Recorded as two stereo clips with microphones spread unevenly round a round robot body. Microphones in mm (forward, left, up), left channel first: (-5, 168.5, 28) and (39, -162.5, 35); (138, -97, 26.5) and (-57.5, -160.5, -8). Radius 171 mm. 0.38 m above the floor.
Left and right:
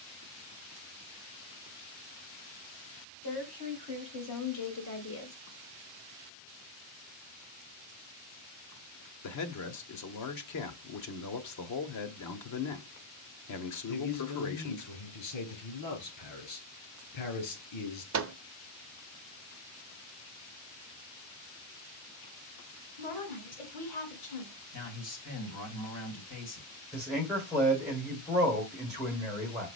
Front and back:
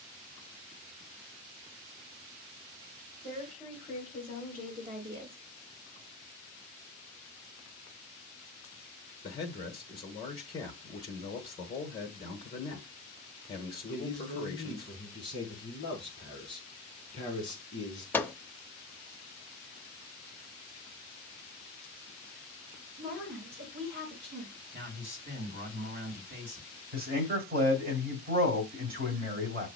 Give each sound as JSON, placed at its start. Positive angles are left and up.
{"t": 3.2, "sound": "a woman speaking", "azimuth_deg": 90, "distance_m": 3.5}
{"t": 9.2, "sound": "a man speaking", "azimuth_deg": 90, "distance_m": 1.3}
{"t": 13.9, "sound": "a man speaking", "azimuth_deg": 75, "distance_m": 4.5}
{"t": 18.1, "sound": "a microwave", "azimuth_deg": -70, "distance_m": 0.8}
{"t": 23.0, "sound": "a woman speaking", "azimuth_deg": 110, "distance_m": 4.0}
{"t": 24.7, "sound": "a man speaking", "azimuth_deg": 135, "distance_m": 3.0}
{"t": 26.9, "sound": "a man speaking", "azimuth_deg": -170, "distance_m": 1.9}